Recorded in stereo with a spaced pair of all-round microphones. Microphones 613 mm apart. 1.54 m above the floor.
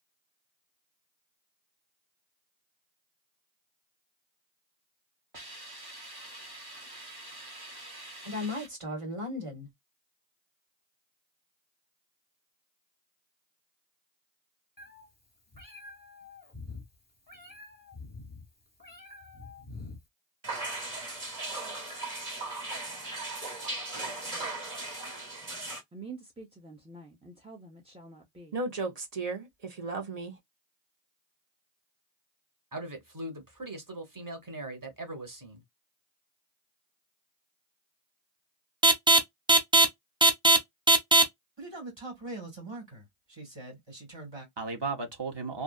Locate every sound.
5.3 s a hiss: 35° right (ahead or behind), 1.2 m
8.2 s a woman speaking: 55° right (ahead or behind), 1.6 m
14.8 s a cat meowing: 30° left (ahead or behind), 1.3 m
20.4 s dripping: 80° right, 1.7 m
25.9 s a woman speaking: 10° right (ahead or behind), 0.6 m
28.5 s a woman speaking: 85° right, 1.1 m
32.7 s a man speaking: 30° right (ahead or behind), 1.1 m
38.8 s an alarm: 10° right (ahead or behind), 0.6 m
41.6 s a man speaking: 45° right (ahead or behind), 1.7 m
44.6 s a man speaking: 45° right (ahead or behind), 0.9 m